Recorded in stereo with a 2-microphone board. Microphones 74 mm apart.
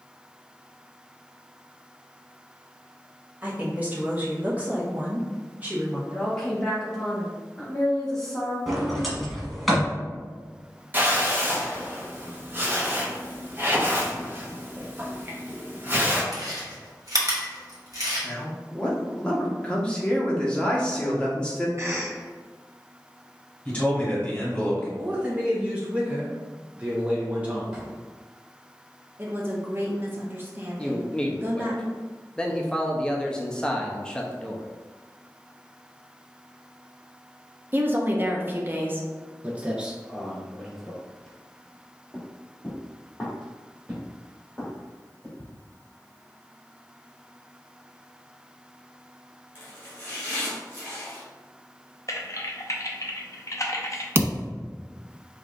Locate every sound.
3.4 s a woman speaking: 20° right (ahead or behind), 1.1 m
6.1 s a woman speaking: 10° left (ahead or behind), 1.9 m
8.7 s a sliding door: centre (ahead or behind), 1.3 m
10.9 s a whoosh: 25° right (ahead or behind), 0.9 m
16.3 s chewing: 55° right (ahead or behind), 1.4 m
18.2 s a man speaking: 15° left (ahead or behind), 1.1 m
21.8 s a cough: 40° right (ahead or behind), 0.6 m
23.6 s a man speaking: 20° left (ahead or behind), 1.5 m
25.0 s a man speaking: 20° right (ahead or behind), 0.7 m
27.7 s a drawer: 10° right (ahead or behind), 1.7 m
29.2 s a woman speaking: 30° right (ahead or behind), 0.9 m
30.8 s a man speaking: 10° left (ahead or behind), 0.6 m
37.7 s a woman speaking: 30° right (ahead or behind), 0.6 m
39.4 s footsteps: 20° right (ahead or behind), 0.7 m; by 45.3 s 15° left (ahead or behind), 3 m
45.4 s ticking: 40° left (ahead or behind), 1.3 m
49.5 s chopping: 30° left (ahead or behind), 1.9 m
52.1 s typing on a keyboard: 45° left (ahead or behind), 0.5 m
54.1 s a thud: 35° right (ahead or behind), 1.0 m